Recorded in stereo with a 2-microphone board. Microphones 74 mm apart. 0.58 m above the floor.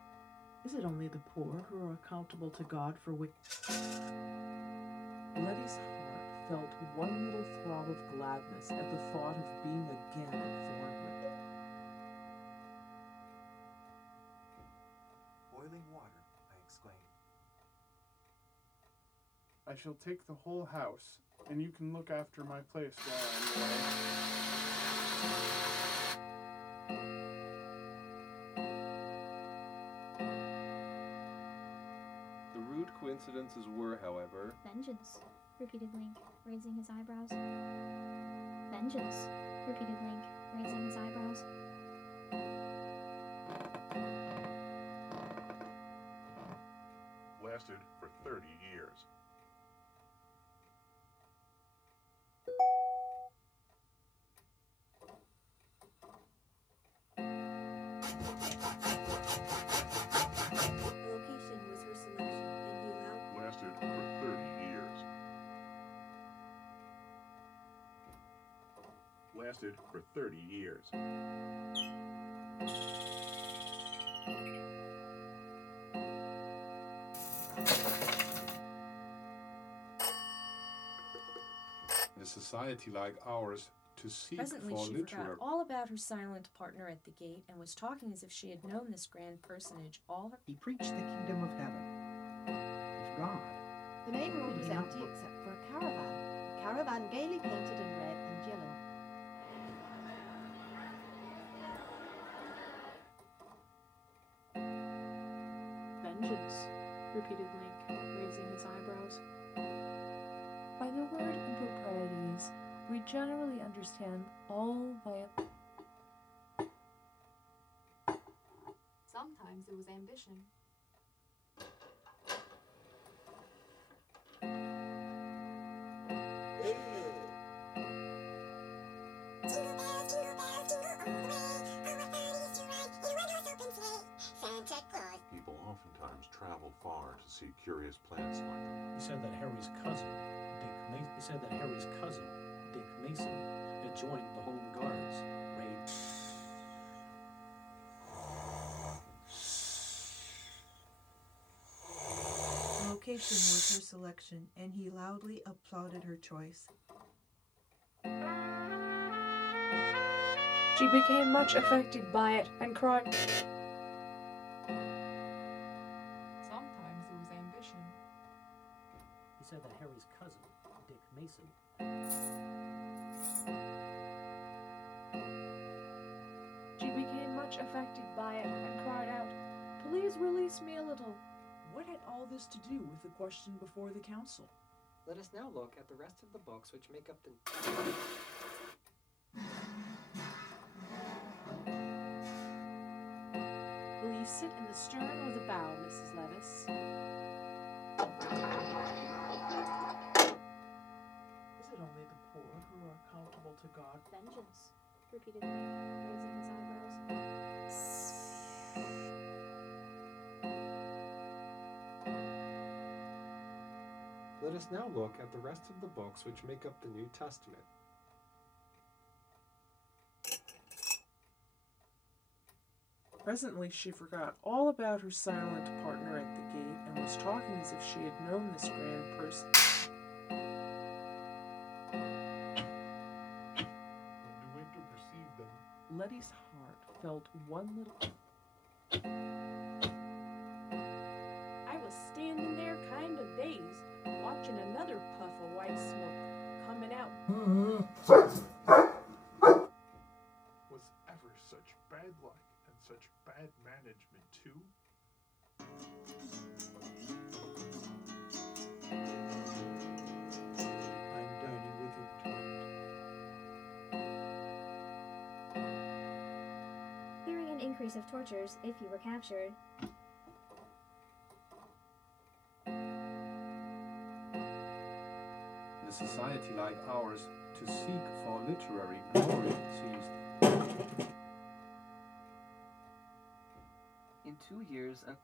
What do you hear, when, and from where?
0.6 s a woman speaking: 20° right (ahead or behind), 0.9 m
3.4 s a rattle: centre (ahead or behind), 1.8 m
5.3 s a woman speaking: 40° left (ahead or behind), 1.5 m
11.2 s a cowbell: 20° left (ahead or behind), 1.0 m
15.5 s a man speaking: 50° right (ahead or behind), 1.4 m
19.7 s a man speaking: 35° right (ahead or behind), 0.9 m
23.0 s sawing: 10° left (ahead or behind), 1.4 m
32.5 s a man speaking: 10° left (ahead or behind), 0.7 m
34.6 s a woman speaking: 15° left (ahead or behind), 0.6 m
38.7 s a woman speaking: 15° left (ahead or behind), 0.7 m
43.5 s a squeak: 15° right (ahead or behind), 0.6 m
47.4 s a man speaking: centre (ahead or behind), 2 m
52.5 s a ringtone: 60° right (ahead or behind), 0.9 m
58.0 s sawing: 65° right (ahead or behind), 1.1 m
61.0 s a woman speaking: 25° left (ahead or behind), 1.4 m
63.3 s a man speaking: 15° left (ahead or behind), 0.9 m
69.3 s a man speaking: 25° right (ahead or behind), 1.0 m
71.7 s a bird: 30° left (ahead or behind), 2.0 m
77.1 s an explosion: 40° left (ahead or behind), 2 m
80.0 s a phone ringing: 45° left (ahead or behind), 0.6 m
82.2 s a man speaking: 10° left (ahead or behind), 1.1 m
84.4 s a woman speaking: 5° left (ahead or behind), 1.1 m
90.5 s a man speaking: 10° left (ahead or behind), 0.9 m
94.1 s a woman speaking: 10° right (ahead or behind), 0.7 m
99.3 s a microwave: 40° left (ahead or behind), 1.0 m
106.0 s a woman speaking: 20° left (ahead or behind), 0.9 m
110.8 s a woman speaking: 20° left (ahead or behind), 0.7 m
115.4 s dishes clattering: 25° left (ahead or behind), 2.0 m
119.1 s a woman speaking: 35° left (ahead or behind), 2 m
121.6 s a sliding door: 70° left (ahead or behind), 0.8 m
126.6 s a blender: 5° left (ahead or behind), 1.6 m
129.5 s singing: 15° right (ahead or behind), 1.4 m
135.3 s a man speaking: 55° right (ahead or behind), 1.2 m
138.9 s a man speaking: centre (ahead or behind), 2.5 m
141.2 s a man speaking: centre (ahead or behind), 1.8 m
145.9 s snoring: 10° left (ahead or behind), 1.3 m
152.8 s a woman speaking: 5° right (ahead or behind), 2 m
158.2 s a trumpet: 30° right (ahead or behind), 1.4 m
160.8 s a woman speaking: 5° left (ahead or behind), 1.8 m
163.1 s a buzzer: 45° left (ahead or behind), 1.0 m
166.4 s a woman speaking: centre (ahead or behind), 2 m
169.4 s a man speaking: 35° left (ahead or behind), 2.0 m
172.0 s keys jangling: 65° right (ahead or behind), 1.1 m
176.8 s a woman speaking: 15° left (ahead or behind), 1.0 m
181.6 s a woman speaking: 10° left (ahead or behind), 1.2 m
185.1 s a man speaking: 5° left (ahead or behind), 1.1 m
187.5 s a splash: 10° left (ahead or behind), 1.8 m
189.3 s a drawer: 50° left (ahead or behind), 1.5 m
194.0 s a woman speaking: 25° left (ahead or behind), 0.8 m
198.0 s a sliding door: 45° left (ahead or behind), 0.6 m
201.6 s a woman speaking: 15° right (ahead or behind), 1.8 m
204.1 s a woman speaking: 20° right (ahead or behind), 1.4 m
207.7 s whispering: centre (ahead or behind), 1.1 m
214.4 s a man speaking: 30° right (ahead or behind), 1.3 m
220.2 s cutlery clinking: 40° left (ahead or behind), 0.7 m
223.3 s a woman speaking: 30° left (ahead or behind), 0.8 m
229.5 s a clap: 35° left (ahead or behind), 0.7 m
232.6 s a whoosh: 15° left (ahead or behind), 2 m
234.2 s a man speaking: 20° left (ahead or behind), 1.9 m
235.9 s a woman speaking: 15° left (ahead or behind), 0.5 m
238.0 s a whoosh: 80° right, 1.1 m
241.7 s a woman speaking: centre (ahead or behind), 1.3 m
247.3 s a dog barking: 40° left (ahead or behind), 1.9 m
250.7 s a man speaking: 15° left (ahead or behind), 1.5 m
255.6 s a guitar: 30° right (ahead or behind), 1.0 m
261.1 s a man speaking: centre (ahead or behind), 1.6 m
267.3 s a woman speaking: centre (ahead or behind), 0.8 m
269.8 s a drawer: 15° left (ahead or behind), 1.9 m
275.8 s a man speaking: 25° right (ahead or behind), 1.0 m
279.1 s a thud: 30° right (ahead or behind), 1.2 m
284.2 s a man speaking: 15° right (ahead or behind), 1.4 m